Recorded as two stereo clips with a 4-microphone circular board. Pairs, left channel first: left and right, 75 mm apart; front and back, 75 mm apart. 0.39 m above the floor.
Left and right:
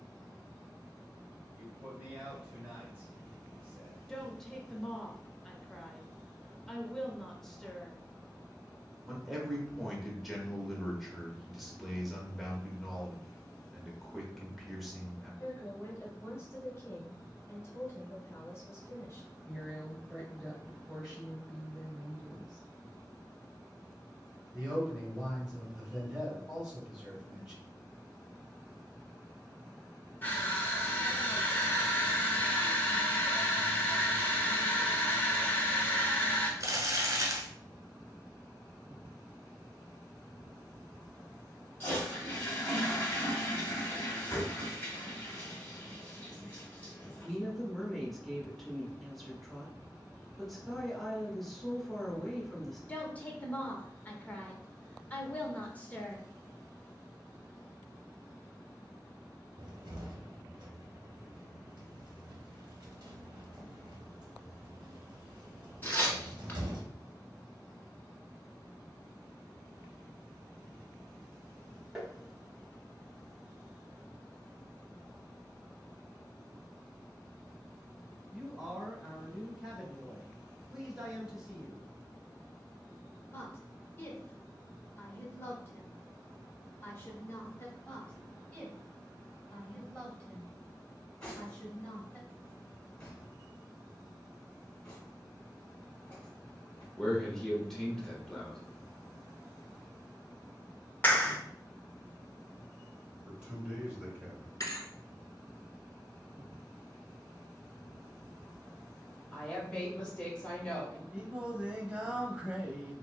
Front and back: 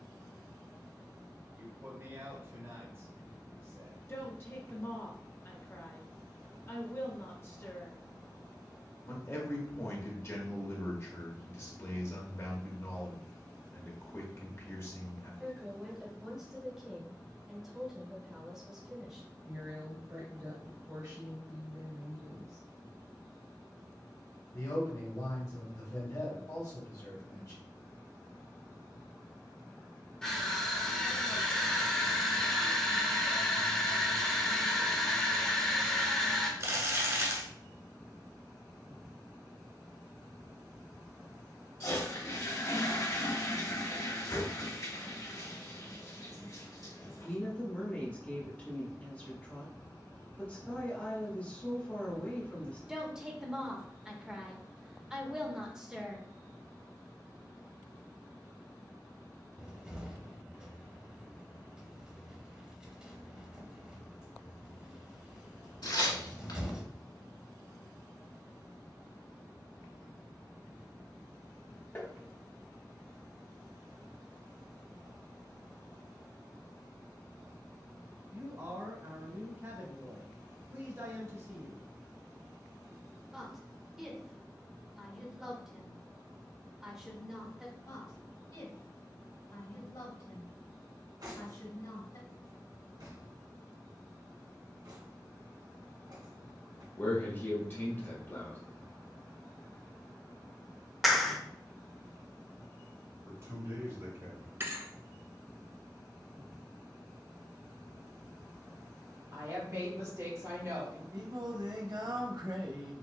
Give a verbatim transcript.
You put me out tonight, he said. Don't take them off, I cried. I will not stir. On every point of general literature, he displays unbounded knowledge and a quick and piercing memory. Urca went at once to the king and told him the palace was finished. Muriel brightened up before she had been there many days. The opening lines of the Vendetta also deserve mention. Queen of the Mermaids gave it to me, answered Trot. But Sky Island is so far away from the... Don't take them off, I cried. I will not stir. You are our new cabin boy. Pleased I am to see you. But if I had loved him, I should not have. But if I had loved him, I should not have. Where had he obtained that blouse? For two days they kept it. I have made mistakes, I know. People think I'm crazy.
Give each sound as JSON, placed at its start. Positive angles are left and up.
{"t": 1.5, "sound": "a man speaking", "azimuth_deg": -145, "distance_m": 1.4}
{"t": 4.1, "sound": "a woman speaking", "azimuth_deg": 10, "distance_m": 0.9}
{"t": 9.1, "sound": "a man speaking", "azimuth_deg": 0, "distance_m": 1.0}
{"t": 15.4, "sound": "a woman speaking", "azimuth_deg": 100, "distance_m": 1.3}
{"t": 19.4, "sound": "a woman speaking", "azimuth_deg": -170, "distance_m": 1.0}
{"t": 24.5, "sound": "a man speaking", "azimuth_deg": -10, "distance_m": 1.9}
{"t": 30.2, "sound": "crushing", "azimuth_deg": 75, "distance_m": 0.9}
{"t": 36.6, "sound": "crumpling", "azimuth_deg": -130, "distance_m": 0.9}
{"t": 41.8, "sound": "a toilet flushing", "azimuth_deg": 25, "distance_m": 1.8}
{"t": 47.0, "sound": "a woman speaking", "azimuth_deg": 10, "distance_m": 1.2}
{"t": 52.9, "sound": "a woman speaking", "azimuth_deg": 110, "distance_m": 0.8}
{"t": 59.6, "sound": "a cupboard door", "azimuth_deg": -100, "distance_m": 0.8}
{"t": 65.8, "sound": "tearing paper", "azimuth_deg": 25, "distance_m": 1.3}
{"t": 72.0, "sound": "tapping", "azimuth_deg": -10, "distance_m": 0.9}
{"t": 78.3, "sound": "a man speaking", "azimuth_deg": -170, "distance_m": 1.3}
{"t": 83.3, "sound": "a woman speaking", "azimuth_deg": 100, "distance_m": 0.9}
{"t": 87.9, "sound": "a woman speaking", "azimuth_deg": 20, "distance_m": 1.9}
{"t": 91.2, "sound": "cutlery clinking", "azimuth_deg": 165, "distance_m": 1.5}
{"t": 97.0, "sound": "a man speaking", "azimuth_deg": 15, "distance_m": 1.1}
{"t": 101.0, "sound": "a clap", "azimuth_deg": 90, "distance_m": 0.6}
{"t": 103.2, "sound": "a man speaking", "azimuth_deg": -155, "distance_m": 2.0}
{"t": 104.6, "sound": "a thud", "azimuth_deg": 125, "distance_m": 0.8}
{"t": 109.3, "sound": "a woman speaking", "azimuth_deg": 160, "distance_m": 1.9}
{"t": 111.1, "sound": "singing", "azimuth_deg": -165, "distance_m": 0.6}